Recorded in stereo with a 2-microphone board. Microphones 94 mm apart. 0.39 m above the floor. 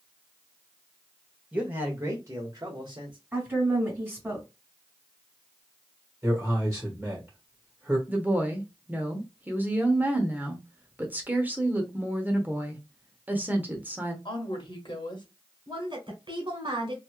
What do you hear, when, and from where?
1.5 s a man speaking: 15° right (ahead or behind), 1.0 m; by 3.2 s 45° right (ahead or behind), 1.1 m
3.3 s a woman speaking: 15° right (ahead or behind), 1.7 m
6.2 s a man speaking: 15° right (ahead or behind), 1.4 m
8.1 s a woman speaking: 20° right (ahead or behind), 0.8 m
14.2 s a woman speaking: 50° left (ahead or behind), 1.4 m
15.7 s a woman speaking: 50° right (ahead or behind), 1.6 m